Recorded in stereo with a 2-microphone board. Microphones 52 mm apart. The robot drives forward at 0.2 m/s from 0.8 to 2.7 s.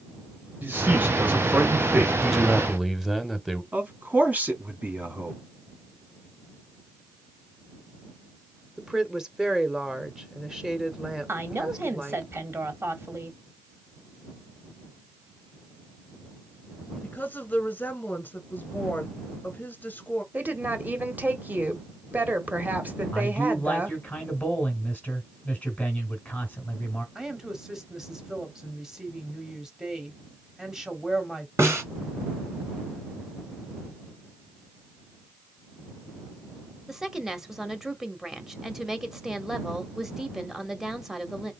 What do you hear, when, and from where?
0.6 s a man speaking: 35° right (ahead or behind), 1.6 m
2.2 s a man speaking: 5° right (ahead or behind), 1.0 m
3.7 s a man speaking: 35° right (ahead or behind), 2 m
8.8 s a woman speaking: 10° right (ahead or behind), 0.9 m
11.3 s a woman speaking: 50° right (ahead or behind), 1.4 m
17.0 s a woman speaking: 35° left (ahead or behind), 1.8 m
20.3 s a woman speaking: 35° right (ahead or behind), 1.5 m
23.1 s a man speaking: 20° left (ahead or behind), 2.5 m
27.1 s a woman speaking: 10° right (ahead or behind), 1.9 m
31.6 s a snare drum: 55° right (ahead or behind), 3.5 m
36.9 s a woman speaking: 10° right (ahead or behind), 1.2 m